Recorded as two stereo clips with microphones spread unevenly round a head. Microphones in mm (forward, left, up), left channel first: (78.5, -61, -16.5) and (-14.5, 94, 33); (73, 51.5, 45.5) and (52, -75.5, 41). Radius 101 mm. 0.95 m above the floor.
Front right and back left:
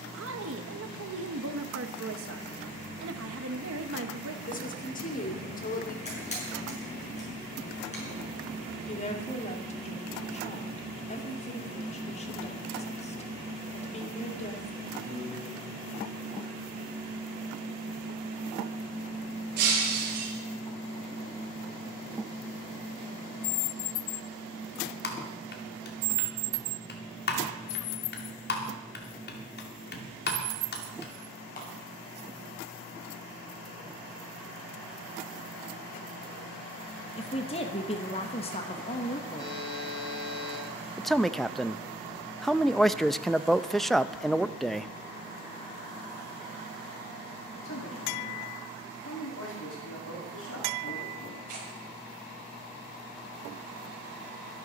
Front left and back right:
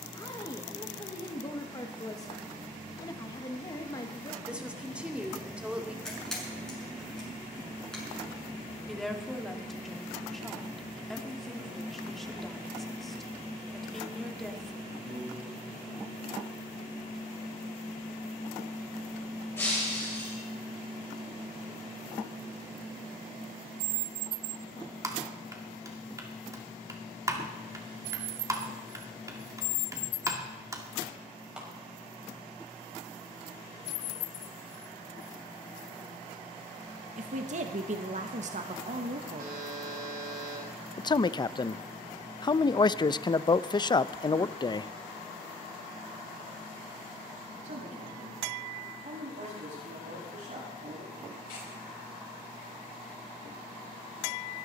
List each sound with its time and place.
0.1 s a woman speaking: 145° left, 1.3 m
4.5 s a woman speaking: 20° right, 2.5 m
6.0 s a camera shutter: 5° right, 7.5 m
8.9 s a woman speaking: 10° right, 2 m
15.1 s a piano: 100° right, 7.5 m
19.6 s breaking glass: 160° left, 4.5 m
25.0 s typing on a keyboard: 35° right, 2.5 m
31.6 s a clap: 20° right, 5.5 m
37.2 s a woman speaking: 105° right, 1.0 m
39.4 s a buzzer: 135° right, 3.5 m
41.0 s a man speaking: 20° left, 0.6 m
47.5 s a man speaking: 80° right, 7.5 m
51.5 s tearing paper: 80° left, 6 m